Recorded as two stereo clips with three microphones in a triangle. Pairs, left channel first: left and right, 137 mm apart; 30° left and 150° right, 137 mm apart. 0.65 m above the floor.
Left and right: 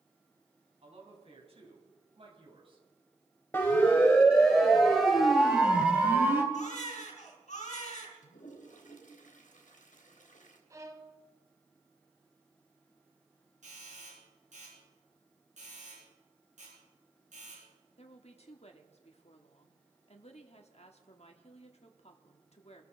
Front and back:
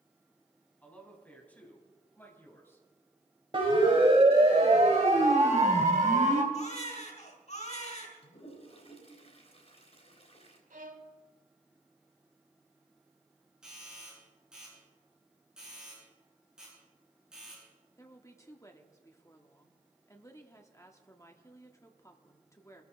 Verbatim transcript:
A love affair, too, like yours. There will be two weddings before long, and Liddy has asked for my heliotrope poplin to wear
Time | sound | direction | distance
0.8 | a man speaking | 50° right | 4 m
3.5 | a siren | 165° left | 3.5 m
6.5 | a baby crying | 60° left | 4 m
8.2 | a toilet flushing | 70° left | 3 m
10.7 | a violin | 155° right | 1.3 m
13.6 | a doorbell | 65° right | 9.5 m
18.0 | a woman speaking | 90° left | 1.3 m